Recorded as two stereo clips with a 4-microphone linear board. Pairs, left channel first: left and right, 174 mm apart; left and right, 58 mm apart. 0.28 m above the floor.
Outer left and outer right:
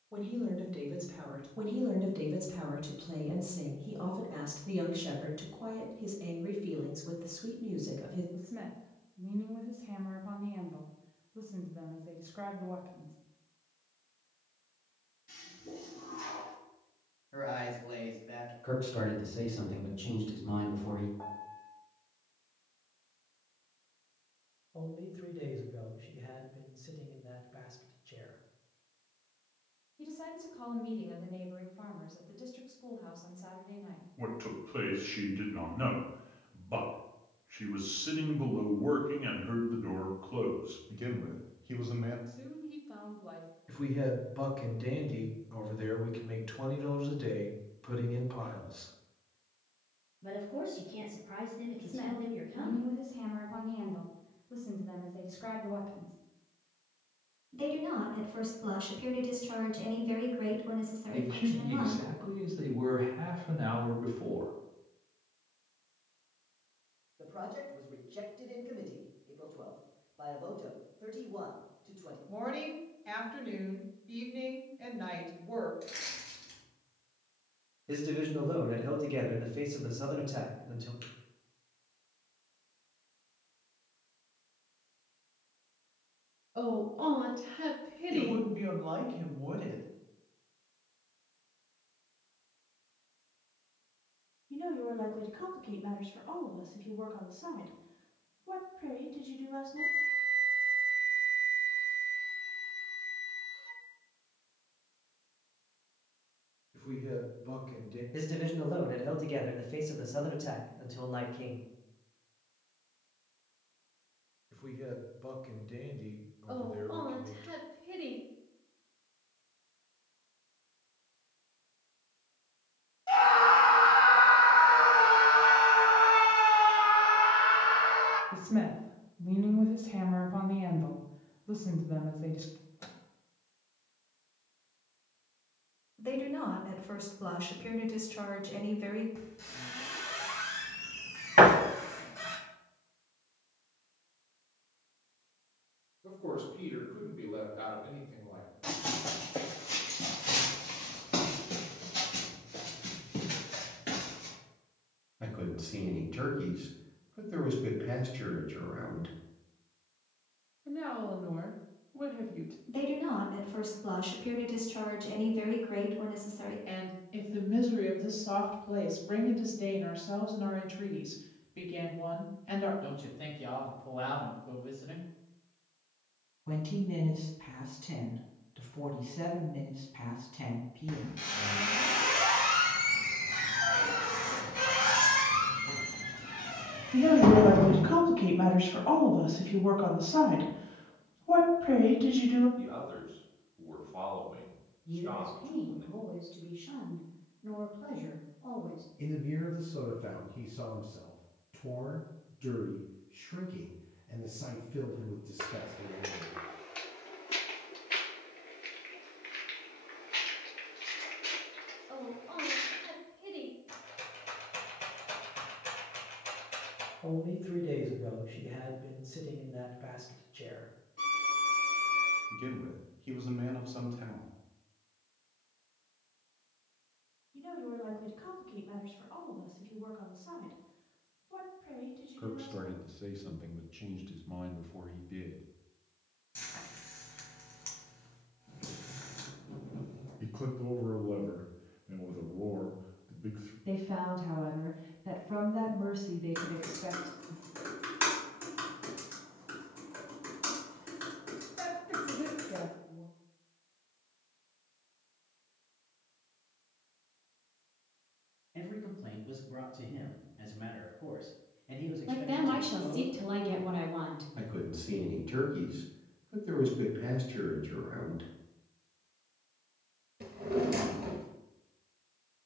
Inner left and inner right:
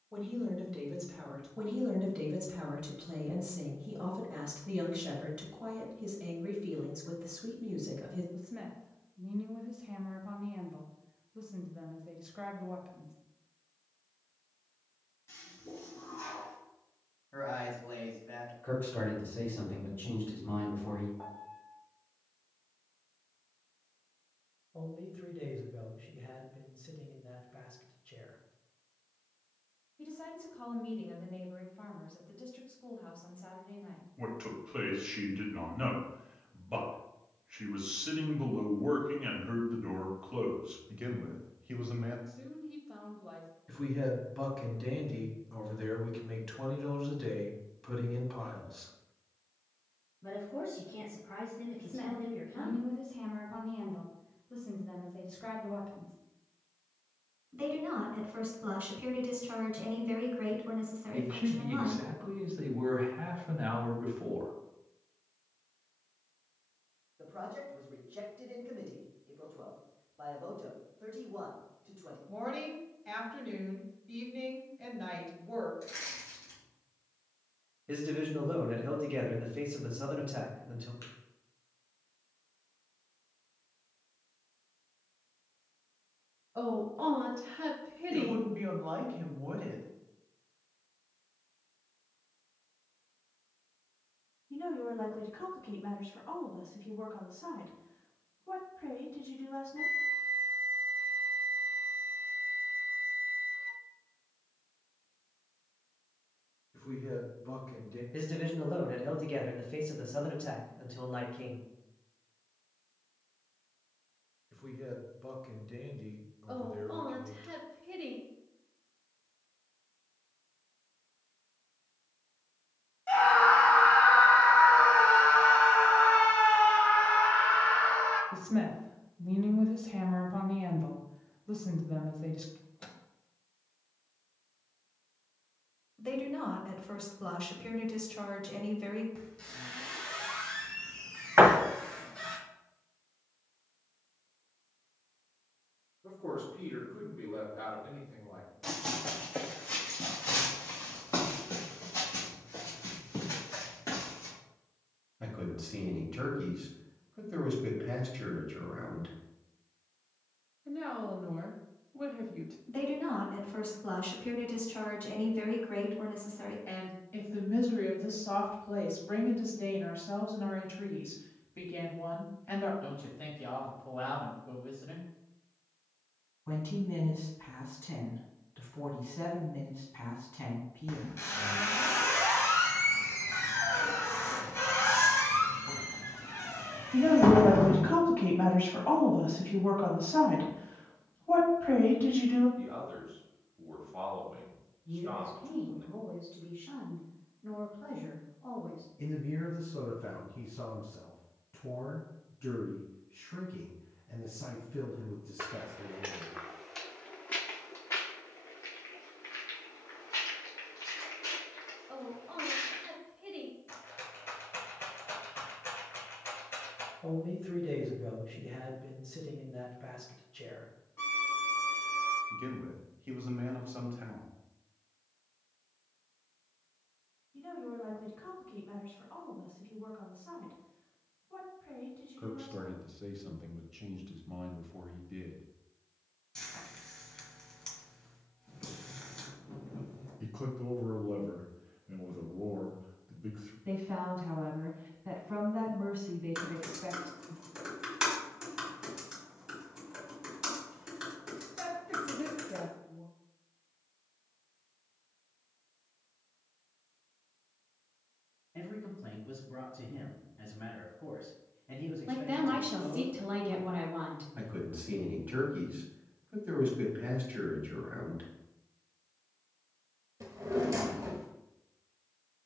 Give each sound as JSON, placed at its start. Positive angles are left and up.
{"t": 0.1, "sound": "a woman speaking", "side_deg": -5, "distance_m": 1.6}
{"t": 1.6, "sound": "a woman speaking", "side_deg": -20, "distance_m": 1.2}
{"t": 8.3, "sound": "a woman speaking", "side_deg": -15, "distance_m": 0.9}
{"t": 15.3, "sound": "a toilet flushing", "side_deg": 55, "distance_m": 2.0}
{"t": 17.3, "sound": "a man speaking", "side_deg": 50, "distance_m": 2.5}
{"t": 18.6, "sound": "a man speaking", "side_deg": 40, "distance_m": 2.5}
{"t": 21.2, "sound": "a piano", "side_deg": 15, "distance_m": 1.2}
{"t": 24.7, "sound": "a man speaking", "side_deg": 20, "distance_m": 0.9}
{"t": 30.0, "sound": "a woman speaking", "side_deg": 25, "distance_m": 1.1}
{"t": 34.2, "sound": "a man speaking", "side_deg": -15, "distance_m": 1.3}
{"t": 40.9, "sound": "a man speaking", "side_deg": -25, "distance_m": 1.0}
{"t": 42.3, "sound": "a woman speaking", "side_deg": -5, "distance_m": 0.9}
{"t": 43.7, "sound": "a man speaking", "side_deg": 5, "distance_m": 1.4}
{"t": 50.2, "sound": "a woman speaking", "side_deg": 55, "distance_m": 2.5}
{"t": 51.8, "sound": "a woman speaking", "side_deg": 20, "distance_m": 1.3}
{"t": 57.5, "sound": "a woman speaking", "side_deg": -30, "distance_m": 2.0}
{"t": 61.1, "sound": "a man speaking", "side_deg": -30, "distance_m": 1.2}
{"t": 67.2, "sound": "a man speaking", "side_deg": -30, "distance_m": 1.6}
{"t": 72.3, "sound": "a woman speaking", "side_deg": -5, "distance_m": 1.5}
{"t": 75.8, "sound": "crushing", "side_deg": 75, "distance_m": 2.0}
{"t": 77.9, "sound": "a man speaking", "side_deg": -25, "distance_m": 1.3}
{"t": 81.0, "sound": "tapping", "side_deg": 60, "distance_m": 2.0}
{"t": 86.5, "sound": "a woman speaking", "side_deg": -50, "distance_m": 1.5}
{"t": 88.1, "sound": "a woman speaking", "side_deg": -40, "distance_m": 1.2}
{"t": 94.5, "sound": "a woman speaking", "side_deg": 60, "distance_m": 2.5}
{"t": 99.8, "sound": "a flute", "side_deg": 30, "distance_m": 0.6}
{"t": 106.7, "sound": "a man speaking", "side_deg": 65, "distance_m": 2.5}
{"t": 108.1, "sound": "a man speaking", "side_deg": 20, "distance_m": 1.4}
{"t": 114.5, "sound": "a man speaking", "side_deg": 0, "distance_m": 0.9}
{"t": 116.5, "sound": "a woman speaking", "side_deg": -10, "distance_m": 0.9}
{"t": 123.1, "sound": "a scream", "side_deg": 30, "distance_m": 1.1}
{"t": 128.3, "sound": "a woman speaking", "side_deg": 10, "distance_m": 0.9}
{"t": 132.6, "sound": "a microwave", "side_deg": 15, "distance_m": 0.7}
{"t": 136.0, "sound": "a woman speaking", "side_deg": 10, "distance_m": 0.9}
{"t": 139.2, "sound": "a squeak", "side_deg": 15, "distance_m": 1.1}
{"t": 141.4, "sound": "a door slam", "side_deg": -45, "distance_m": 0.8}
{"t": 146.0, "sound": "a man speaking", "side_deg": 70, "distance_m": 2.5}
{"t": 148.6, "sound": "running footsteps", "side_deg": 5, "distance_m": 1.2}
{"t": 155.2, "sound": "a man speaking", "side_deg": -5, "distance_m": 1.2}
{"t": 160.7, "sound": "a woman speaking", "side_deg": 10, "distance_m": 1.1}
{"t": 162.7, "sound": "a woman speaking", "side_deg": 30, "distance_m": 1.7}
{"t": 166.7, "sound": "a woman speaking", "side_deg": 45, "distance_m": 1.3}
{"t": 172.8, "sound": "a man speaking", "side_deg": 35, "distance_m": 1.1}
{"t": 176.5, "sound": "a woman speaking", "side_deg": 45, "distance_m": 2.5}
{"t": 180.9, "sound": "a squeak", "side_deg": 50, "distance_m": 0.8}
{"t": 186.9, "sound": "a woman speaking", "side_deg": 35, "distance_m": 2.0}
{"t": 192.6, "sound": "a man speaking", "side_deg": -15, "distance_m": 1.1}
{"t": 194.8, "sound": "a woman speaking", "side_deg": 55, "distance_m": 2.0}
{"t": 199.0, "sound": "a man speaking", "side_deg": 55, "distance_m": 2.0}
{"t": 205.4, "sound": "footsteps", "side_deg": -40, "distance_m": 1.3}
{"t": 211.9, "sound": "a woman speaking", "side_deg": -25, "distance_m": 1.3}
{"t": 213.7, "sound": "a rattle", "side_deg": 45, "distance_m": 1.3}
{"t": 217.0, "sound": "a man speaking", "side_deg": 15, "distance_m": 1.7}
{"t": 221.0, "sound": "a violin", "side_deg": 50, "distance_m": 2.5}
{"t": 222.3, "sound": "a man speaking", "side_deg": -35, "distance_m": 1.1}
{"t": 227.3, "sound": "a woman speaking", "side_deg": 30, "distance_m": 2.0}
{"t": 232.2, "sound": "a man speaking", "side_deg": -5, "distance_m": 1.0}
{"t": 236.3, "sound": "frying", "side_deg": 10, "distance_m": 1.7}
{"t": 238.5, "sound": "boiling", "side_deg": 55, "distance_m": 2.5}
{"t": 240.2, "sound": "a man speaking", "side_deg": -10, "distance_m": 1.0}
{"t": 243.7, "sound": "a woman speaking", "side_deg": -35, "distance_m": 1.9}
{"t": 246.3, "sound": "typing on a keyboard", "side_deg": -10, "distance_m": 1.8}
{"t": 251.6, "sound": "a woman speaking", "side_deg": 10, "distance_m": 1.1}
{"t": 258.5, "sound": "a man speaking", "side_deg": 45, "distance_m": 2.0}
{"t": 262.1, "sound": "a woman speaking", "side_deg": -35, "distance_m": 1.1}
{"t": 264.4, "sound": "a man speaking", "side_deg": -30, "distance_m": 1.7}
{"t": 270.2, "sound": "a drawer", "side_deg": -65, "distance_m": 1.2}